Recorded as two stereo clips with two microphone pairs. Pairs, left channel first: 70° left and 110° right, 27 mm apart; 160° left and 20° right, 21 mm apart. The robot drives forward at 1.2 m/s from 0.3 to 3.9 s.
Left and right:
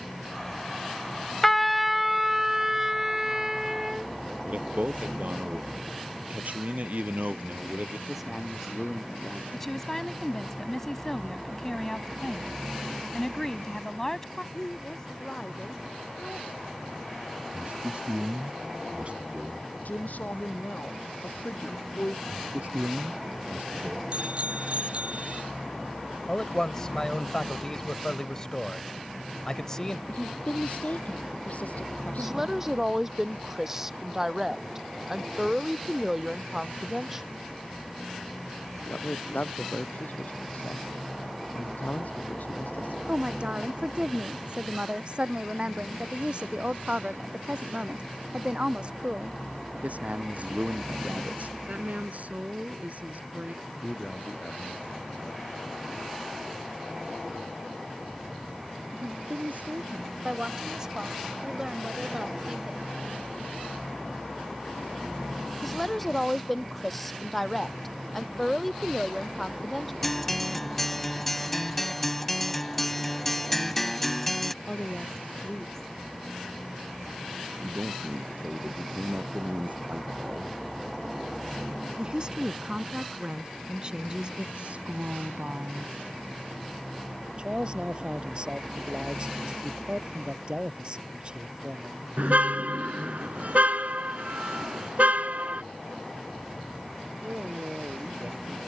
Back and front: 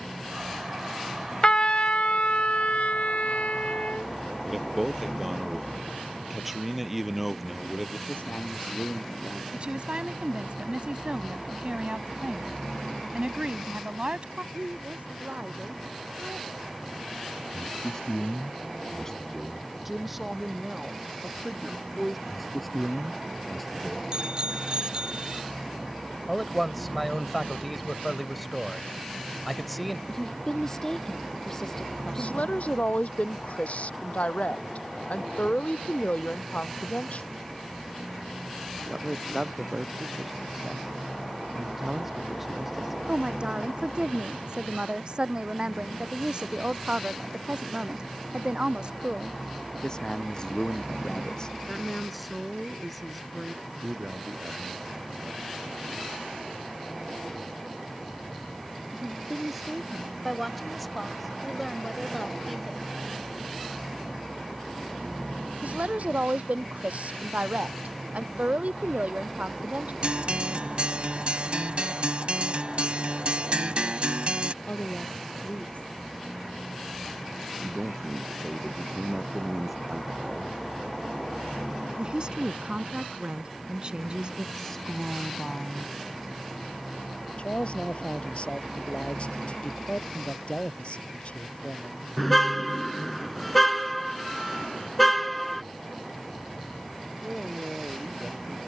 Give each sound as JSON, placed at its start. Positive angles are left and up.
{"t": 1.4, "sound": "a trumpet", "azimuth_deg": 135}
{"t": 4.5, "sound": "a man speaking", "azimuth_deg": -100}
{"t": 8.1, "sound": "a man speaking", "azimuth_deg": 165}
{"t": 9.5, "sound": "a woman speaking", "azimuth_deg": -5}
{"t": 14.5, "sound": "a woman speaking", "azimuth_deg": 0}
{"t": 17.5, "sound": "a man speaking", "azimuth_deg": -140}
{"t": 19.9, "sound": "a woman speaking", "azimuth_deg": 65}
{"t": 22.3, "sound": "a man speaking", "azimuth_deg": -110}
{"t": 24.1, "sound": "a bicycle bell", "azimuth_deg": -70}
{"t": 26.3, "sound": "a man speaking", "azimuth_deg": 70}
{"t": 30.1, "sound": "a woman speaking", "azimuth_deg": 95}
{"t": 32.2, "sound": "a woman speaking", "azimuth_deg": 170}
{"t": 38.9, "sound": "a man speaking", "azimuth_deg": 60}
{"t": 43.1, "sound": "a woman speaking", "azimuth_deg": -65}
{"t": 49.8, "sound": "a man speaking", "azimuth_deg": -140}
{"t": 51.7, "sound": "a woman speaking", "azimuth_deg": -110}
{"t": 53.6, "sound": "a man speaking", "azimuth_deg": 5}
{"t": 58.9, "sound": "a woman speaking", "azimuth_deg": -100}
{"t": 60.2, "sound": "a woman speaking", "azimuth_deg": -105}
{"t": 65.6, "sound": "a woman speaking", "azimuth_deg": -20}
{"t": 70.0, "sound": "a guitar", "azimuth_deg": -15}
{"t": 74.6, "sound": "a woman speaking", "azimuth_deg": 135}
{"t": 77.6, "sound": "a man speaking", "azimuth_deg": -95}
{"t": 82.0, "sound": "a woman speaking", "azimuth_deg": -60}
{"t": 84.5, "sound": "a woman speaking", "azimuth_deg": -130}
{"t": 87.4, "sound": "a man speaking", "azimuth_deg": -165}
{"t": 92.2, "sound": "a car horn", "azimuth_deg": -115}
{"t": 97.2, "sound": "a man speaking", "azimuth_deg": -90}